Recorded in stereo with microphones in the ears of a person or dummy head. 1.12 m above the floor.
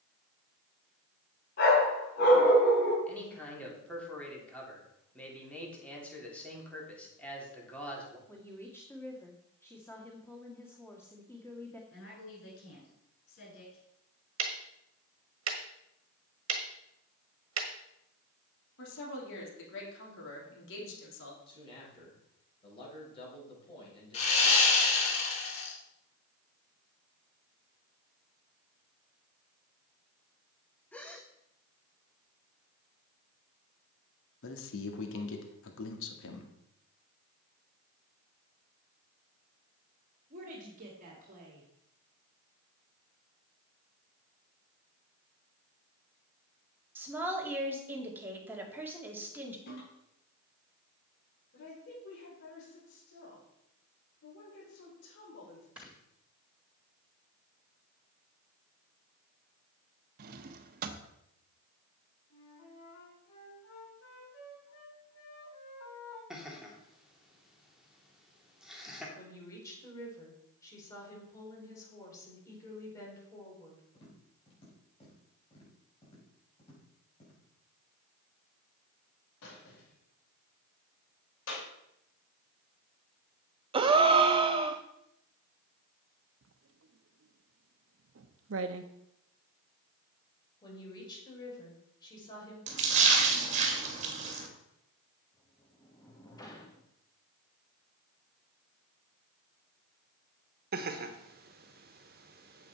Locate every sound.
1.6 s a dog barking: 60° left (ahead or behind), 4 m; by 3.0 s 65° left (ahead or behind), 4.5 m
3.1 s a man speaking: 5° left (ahead or behind), 3.5 m
8.3 s a woman speaking: 15° left (ahead or behind), 1.9 m
11.9 s a woman speaking: 85° left, 6.5 m
14.4 s ticking: 65° right (ahead or behind), 1.2 m
18.8 s a woman speaking: 70° left (ahead or behind), 3 m
21.5 s a man speaking: 35° left (ahead or behind), 6.5 m
24.1 s sawing: 40° left (ahead or behind), 3.5 m
30.9 s a gasp: 10° left (ahead or behind), 0.7 m
34.4 s a man speaking: 80° left, 1.7 m
40.3 s a woman speaking: 50° right (ahead or behind), 1.8 m
47.0 s a woman speaking: 15° right (ahead or behind), 2.5 m
49.7 s a toilet flushing: 65° left (ahead or behind), 3.5 m
51.5 s a woman speaking: 70° left (ahead or behind), 4.5 m
55.8 s snoring: 5° right (ahead or behind), 1.9 m
60.2 s a drawer: 55° right (ahead or behind), 0.9 m
62.3 s a flute: 75° left (ahead or behind), 3.5 m
66.3 s laughter: 5° right (ahead or behind), 2.5 m
69.2 s a woman speaking: 15° left (ahead or behind), 4 m
74.0 s tapping: 30° left (ahead or behind), 5 m
79.4 s a squeak: 85° left, 4 m
81.5 s a clap: 75° left (ahead or behind), 3.5 m
83.7 s a gasp: 25° right (ahead or behind), 0.6 m
86.4 s writing: 70° right (ahead or behind), 0.8 m
90.6 s a woman speaking: 25° left (ahead or behind), 4.5 m
92.7 s a splash: 45° right (ahead or behind), 2.5 m
95.3 s a sliding door: 20° left (ahead or behind), 1.2 m
100.7 s laughter: 45° right (ahead or behind), 1.1 m